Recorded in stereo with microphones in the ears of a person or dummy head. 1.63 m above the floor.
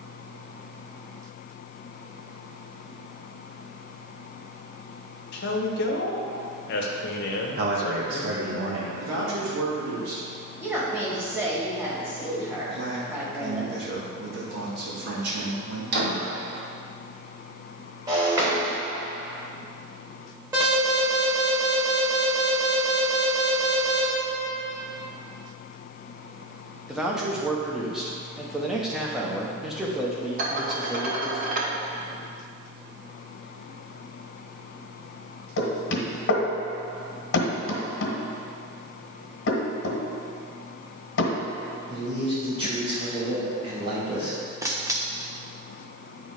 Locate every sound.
5.3 s a man speaking: 65° left (ahead or behind), 1.1 m
7.6 s a man speaking: 70° right (ahead or behind), 1.4 m
9.0 s a man speaking: 70° right (ahead or behind), 2.5 m
10.6 s a woman speaking: 5° right (ahead or behind), 2 m
12.7 s a man speaking: 55° right (ahead or behind), 2.0 m
15.9 s a door slam: 70° right (ahead or behind), 2.5 m
18.1 s breaking glass: 15° right (ahead or behind), 2.5 m
20.5 s an alarm: 15° right (ahead or behind), 2.5 m
26.9 s a man speaking: centre (ahead or behind), 1.1 m
30.4 s dishes clattering: 50° right (ahead or behind), 1.7 m
35.6 s knocking: 75° left (ahead or behind), 1.7 m
41.9 s a man speaking: 25° right (ahead or behind), 3 m
44.6 s a camera shutter: 10° right (ahead or behind), 0.8 m